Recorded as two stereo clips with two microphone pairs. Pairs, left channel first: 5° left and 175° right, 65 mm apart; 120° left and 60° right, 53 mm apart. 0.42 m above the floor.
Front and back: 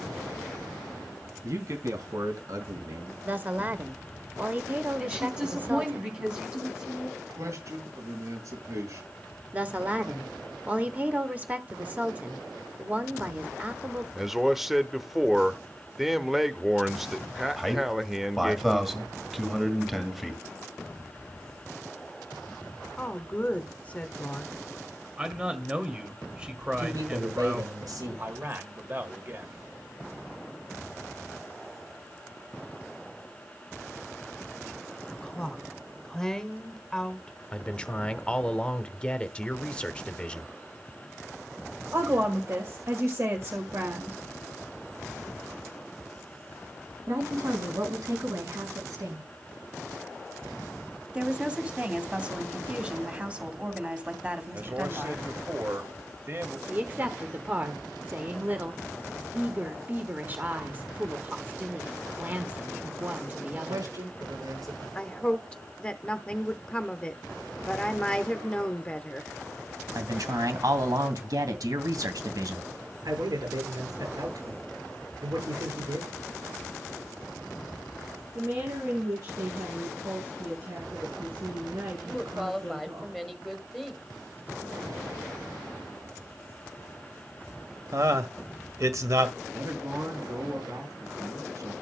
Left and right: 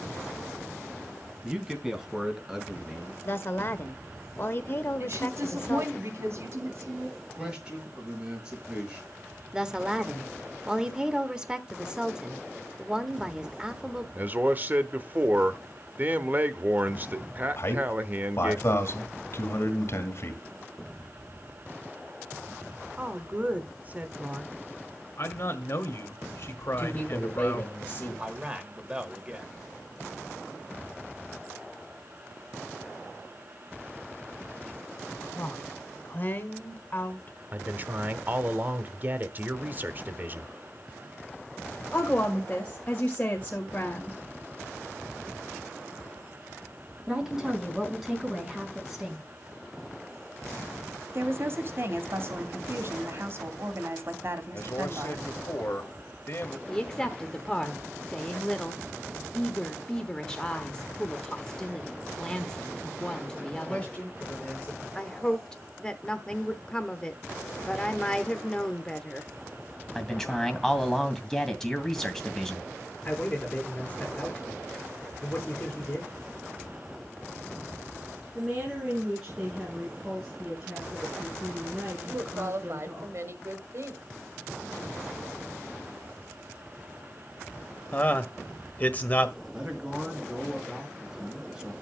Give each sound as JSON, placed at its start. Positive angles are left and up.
{"t": 1.4, "sound": "a man speaking", "azimuth_deg": -140, "distance_m": 2.5}
{"t": 3.2, "sound": "a woman speaking", "azimuth_deg": 135, "distance_m": 1.1}
{"t": 5.0, "sound": "a woman speaking", "azimuth_deg": -100, "distance_m": 3.0}
{"t": 7.2, "sound": "a man speaking", "azimuth_deg": -140, "distance_m": 7.0}
{"t": 9.5, "sound": "a woman speaking", "azimuth_deg": -130, "distance_m": 1.5}
{"t": 14.2, "sound": "a man speaking", "azimuth_deg": -85, "distance_m": 1.0}
{"t": 17.6, "sound": "a man speaking", "azimuth_deg": 100, "distance_m": 2.5}
{"t": 23.0, "sound": "a woman speaking", "azimuth_deg": -35, "distance_m": 1.3}
{"t": 25.2, "sound": "a man speaking", "azimuth_deg": 115, "distance_m": 1.8}
{"t": 26.8, "sound": "a man speaking", "azimuth_deg": 170, "distance_m": 5.5}
{"t": 28.2, "sound": "a man speaking", "azimuth_deg": -130, "distance_m": 2.0}
{"t": 35.1, "sound": "a woman speaking", "azimuth_deg": 85, "distance_m": 1.7}
{"t": 37.5, "sound": "a man speaking", "azimuth_deg": -50, "distance_m": 1.1}
{"t": 41.9, "sound": "a woman speaking", "azimuth_deg": 165, "distance_m": 2.0}
{"t": 47.1, "sound": "a woman speaking", "azimuth_deg": -145, "distance_m": 5.0}
{"t": 51.1, "sound": "a woman speaking", "azimuth_deg": -100, "distance_m": 2.5}
{"t": 54.5, "sound": "a man speaking", "azimuth_deg": 140, "distance_m": 1.8}
{"t": 56.7, "sound": "a woman speaking", "azimuth_deg": 175, "distance_m": 1.4}
{"t": 63.5, "sound": "a man speaking", "azimuth_deg": -175, "distance_m": 9.5}
{"t": 65.0, "sound": "a woman speaking", "azimuth_deg": 60, "distance_m": 0.8}
{"t": 70.0, "sound": "a man speaking", "azimuth_deg": -165, "distance_m": 2.5}
{"t": 73.0, "sound": "a man speaking", "azimuth_deg": -175, "distance_m": 8.0}
{"t": 78.3, "sound": "a woman speaking", "azimuth_deg": -145, "distance_m": 4.0}
{"t": 82.1, "sound": "a woman speaking", "azimuth_deg": -80, "distance_m": 1.6}
{"t": 87.9, "sound": "a man speaking", "azimuth_deg": 170, "distance_m": 1.6}
{"t": 89.5, "sound": "a man speaking", "azimuth_deg": -140, "distance_m": 5.0}